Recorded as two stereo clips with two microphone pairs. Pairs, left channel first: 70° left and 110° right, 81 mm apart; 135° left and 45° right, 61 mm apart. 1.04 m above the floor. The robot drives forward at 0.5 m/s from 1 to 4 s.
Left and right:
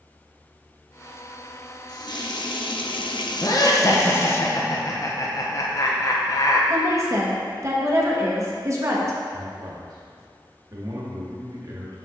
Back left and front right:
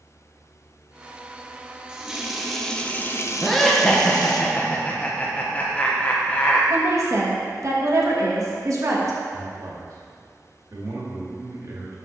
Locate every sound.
1.9 s a running tap: 35° left, 0.8 m; by 4.4 s 130° left, 0.6 m
3.4 s laughter: 50° left, 0.7 m; by 6.6 s 85° left, 0.6 m
6.7 s a woman speaking: 65° right, 1.2 m
9.3 s a man speaking: 70° right, 1.5 m